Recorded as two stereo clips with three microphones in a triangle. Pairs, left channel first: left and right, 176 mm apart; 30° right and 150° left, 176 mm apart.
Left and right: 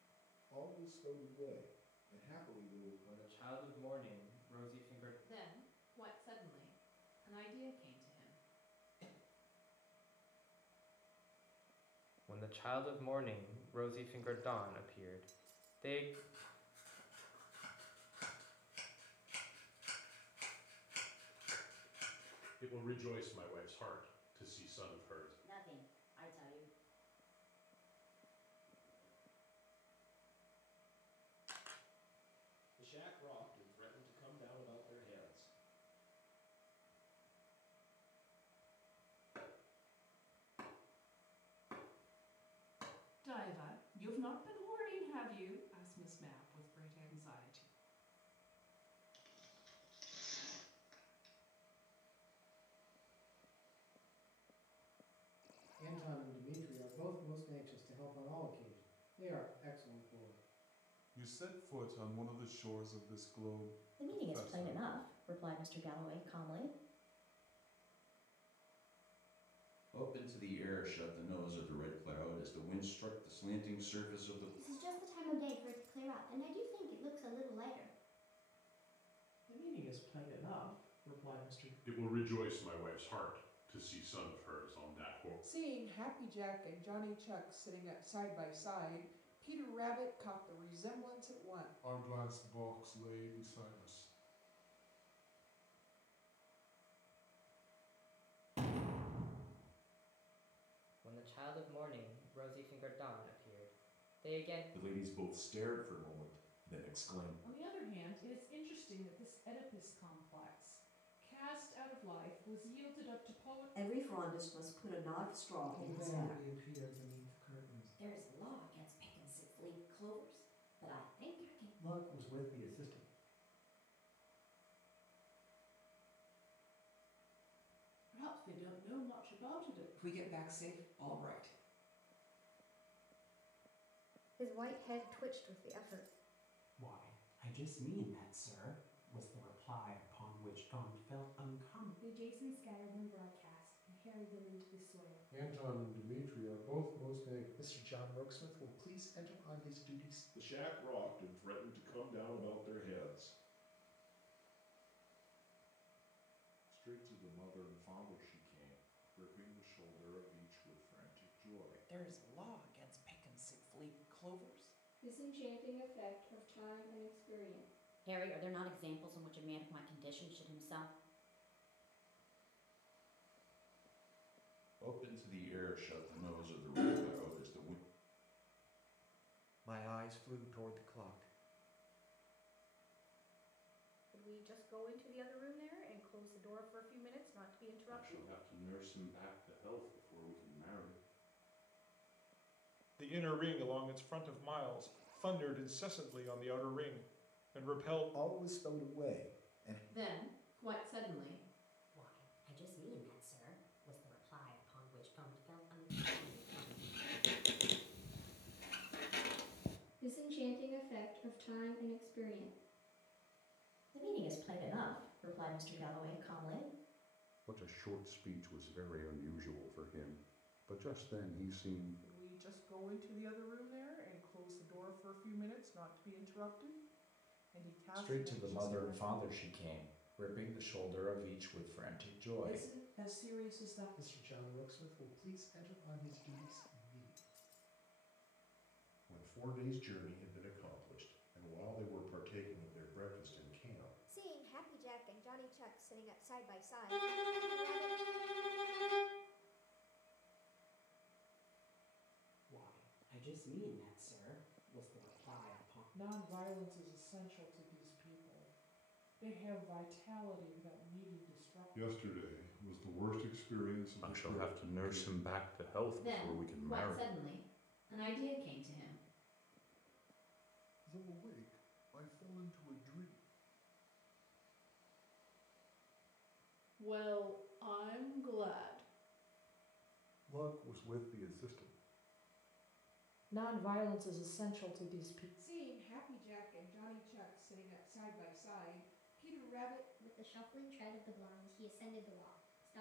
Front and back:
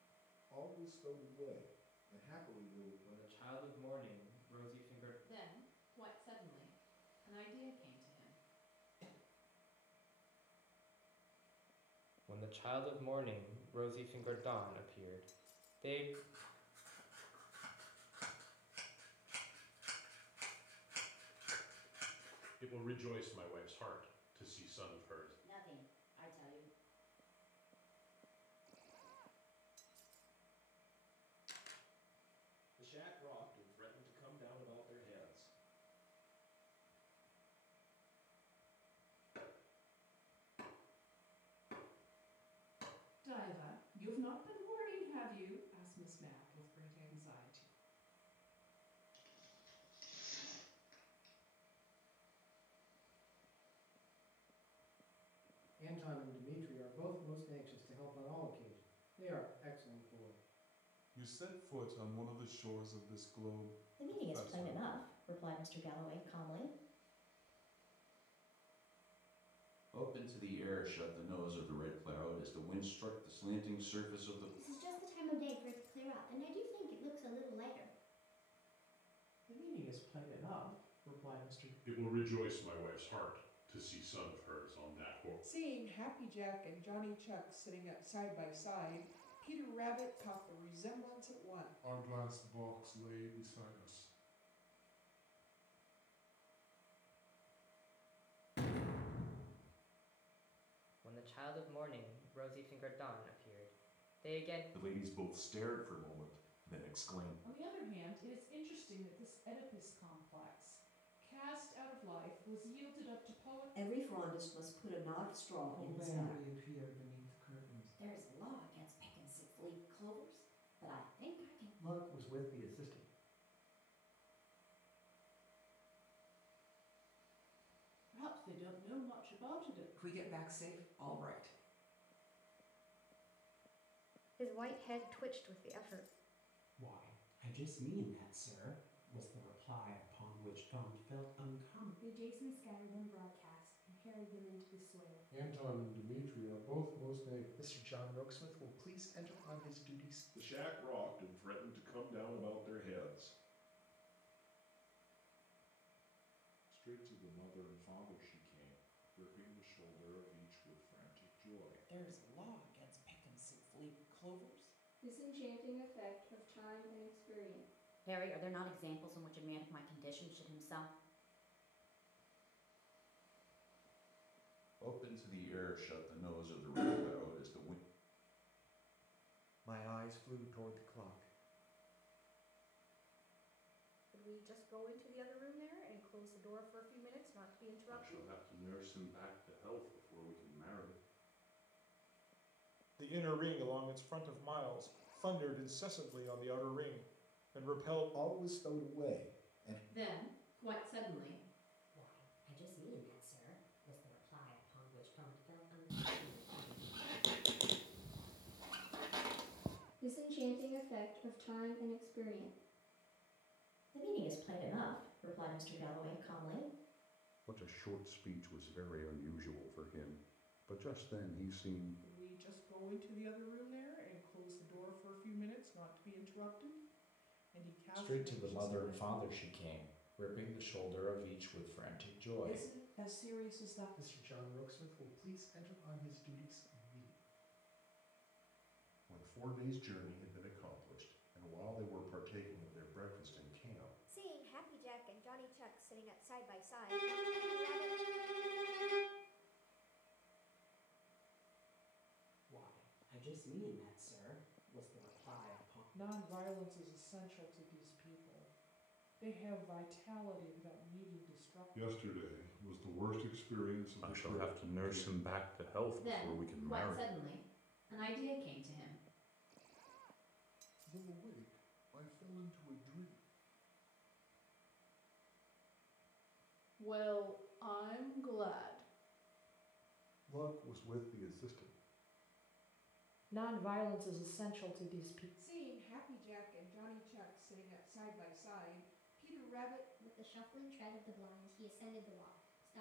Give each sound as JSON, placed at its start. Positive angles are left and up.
{"t": 0.5, "sound": "a man speaking", "azimuth_deg": 65, "distance_m": 4.0}
{"t": 3.0, "sound": "a man speaking", "azimuth_deg": 30, "distance_m": 3.0}
{"t": 5.2, "sound": "a woman speaking", "azimuth_deg": 25, "distance_m": 2.5}
{"t": 9.0, "sound": "a microwave", "azimuth_deg": 105, "distance_m": 4.5}
{"t": 12.3, "sound": "a man speaking", "azimuth_deg": 170, "distance_m": 1.1}
{"t": 16.1, "sound": "scissors", "azimuth_deg": 75, "distance_m": 4.5}
{"t": 22.6, "sound": "a man speaking", "azimuth_deg": 75, "distance_m": 1.5}
{"t": 25.4, "sound": "a woman speaking", "azimuth_deg": 15, "distance_m": 3.0}
{"t": 31.5, "sound": "a camera shutter", "azimuth_deg": -10, "distance_m": 0.8}
{"t": 32.8, "sound": "a man speaking", "azimuth_deg": 130, "distance_m": 4.0}
{"t": 39.4, "sound": "chopping", "azimuth_deg": -20, "distance_m": 3.0}
{"t": 43.2, "sound": "a woman speaking", "azimuth_deg": 175, "distance_m": 2.5}
{"t": 49.1, "sound": "tearing paper", "azimuth_deg": 5, "distance_m": 2.5}
{"t": 55.8, "sound": "a man speaking", "azimuth_deg": 70, "distance_m": 5.0}
{"t": 61.1, "sound": "a man speaking", "azimuth_deg": -150, "distance_m": 1.5}
{"t": 64.0, "sound": "a woman speaking", "azimuth_deg": -50, "distance_m": 1.8}
{"t": 69.9, "sound": "a man speaking", "azimuth_deg": 90, "distance_m": 2.5}
{"t": 74.6, "sound": "a woman speaking", "azimuth_deg": -25, "distance_m": 3.5}
{"t": 79.5, "sound": "a woman speaking", "azimuth_deg": 80, "distance_m": 4.5}
{"t": 81.8, "sound": "a man speaking", "azimuth_deg": 165, "distance_m": 2.5}
{"t": 85.4, "sound": "a woman speaking", "azimuth_deg": -35, "distance_m": 1.6}
{"t": 91.8, "sound": "a man speaking", "azimuth_deg": 135, "distance_m": 2.5}
{"t": 98.6, "sound": "an explosion", "azimuth_deg": -40, "distance_m": 0.8}
{"t": 101.0, "sound": "a man speaking", "azimuth_deg": -110, "distance_m": 1.0}
{"t": 104.7, "sound": "a man speaking", "azimuth_deg": -125, "distance_m": 2.0}
{"t": 107.4, "sound": "a woman speaking", "azimuth_deg": 125, "distance_m": 1.6}
{"t": 113.8, "sound": "a woman speaking", "azimuth_deg": 15, "distance_m": 3.0}
{"t": 115.7, "sound": "a woman speaking", "azimuth_deg": 70, "distance_m": 3.0}
{"t": 118.0, "sound": "a woman speaking", "azimuth_deg": 85, "distance_m": 4.5}
{"t": 121.8, "sound": "a man speaking", "azimuth_deg": 50, "distance_m": 3.0}
{"t": 128.1, "sound": "a woman speaking", "azimuth_deg": 100, "distance_m": 3.5}
{"t": 130.0, "sound": "a woman speaking", "azimuth_deg": 75, "distance_m": 4.0}
{"t": 134.4, "sound": "a woman speaking", "azimuth_deg": -105, "distance_m": 1.1}
{"t": 136.8, "sound": "a woman speaking", "azimuth_deg": 165, "distance_m": 3.0}
{"t": 142.0, "sound": "a woman speaking", "azimuth_deg": -110, "distance_m": 3.0}
{"t": 145.3, "sound": "a man speaking", "azimuth_deg": -150, "distance_m": 2.0}
{"t": 147.6, "sound": "a man speaking", "azimuth_deg": 55, "distance_m": 1.3}
{"t": 150.3, "sound": "a man speaking", "azimuth_deg": 70, "distance_m": 4.5}
{"t": 156.7, "sound": "a man speaking", "azimuth_deg": -20, "distance_m": 3.0}
{"t": 161.9, "sound": "a woman speaking", "azimuth_deg": 5, "distance_m": 1.4}
{"t": 165.0, "sound": "a woman speaking", "azimuth_deg": 55, "distance_m": 4.0}
{"t": 168.1, "sound": "a woman speaking", "azimuth_deg": -85, "distance_m": 1.0}
{"t": 174.8, "sound": "a man speaking", "azimuth_deg": -90, "distance_m": 1.8}
{"t": 176.8, "sound": "hammering", "azimuth_deg": 75, "distance_m": 5.0}
{"t": 179.7, "sound": "a man speaking", "azimuth_deg": -5, "distance_m": 1.0}
{"t": 184.1, "sound": "a woman speaking", "azimuth_deg": -160, "distance_m": 1.3}
{"t": 187.9, "sound": "a man speaking", "azimuth_deg": 70, "distance_m": 4.0}
{"t": 193.0, "sound": "a man speaking", "azimuth_deg": -170, "distance_m": 1.0}
{"t": 198.1, "sound": "a man speaking", "azimuth_deg": 25, "distance_m": 1.3}
{"t": 199.9, "sound": "a woman speaking", "azimuth_deg": -25, "distance_m": 3.5}
{"t": 201.9, "sound": "a woman speaking", "azimuth_deg": 0, "distance_m": 3.0}
{"t": 205.9, "sound": "a squeak", "azimuth_deg": 85, "distance_m": 0.6}
{"t": 210.0, "sound": "a woman speaking", "azimuth_deg": 85, "distance_m": 4.5}
{"t": 213.9, "sound": "a woman speaking", "azimuth_deg": -65, "distance_m": 3.5}
{"t": 217.5, "sound": "a man speaking", "azimuth_deg": -65, "distance_m": 1.0}
{"t": 222.0, "sound": "a woman speaking", "azimuth_deg": -25, "distance_m": 1.5}
{"t": 227.9, "sound": "a man speaking", "azimuth_deg": -50, "distance_m": 1.6}
{"t": 232.4, "sound": "a woman speaking", "azimuth_deg": -65, "distance_m": 3.0}
{"t": 234.0, "sound": "a man speaking", "azimuth_deg": 55, "distance_m": 5.0}
{"t": 239.1, "sound": "a man speaking", "azimuth_deg": 90, "distance_m": 2.0}
{"t": 244.1, "sound": "a woman speaking", "azimuth_deg": 35, "distance_m": 1.0}
{"t": 246.9, "sound": "a violin", "azimuth_deg": 135, "distance_m": 1.5}
{"t": 252.5, "sound": "a woman speaking", "azimuth_deg": 65, "distance_m": 4.0}
{"t": 255.9, "sound": "a woman speaking", "azimuth_deg": -120, "distance_m": 1.3}
{"t": 261.8, "sound": "a man speaking", "azimuth_deg": 110, "distance_m": 2.0}
{"t": 264.0, "sound": "a man speaking", "azimuth_deg": 115, "distance_m": 0.9}
{"t": 266.0, "sound": "a woman speaking", "azimuth_deg": 75, "distance_m": 4.0}
{"t": 270.9, "sound": "a man speaking", "azimuth_deg": 135, "distance_m": 0.9}
{"t": 276.8, "sound": "a woman speaking", "azimuth_deg": -90, "distance_m": 1.4}
{"t": 280.3, "sound": "a man speaking", "azimuth_deg": -40, "distance_m": 1.4}
{"t": 283.3, "sound": "a woman speaking", "azimuth_deg": 45, "distance_m": 1.0}
{"t": 285.4, "sound": "a woman speaking", "azimuth_deg": 110, "distance_m": 5.5}
{"t": 290.0, "sound": "a woman speaking", "azimuth_deg": 100, "distance_m": 5.0}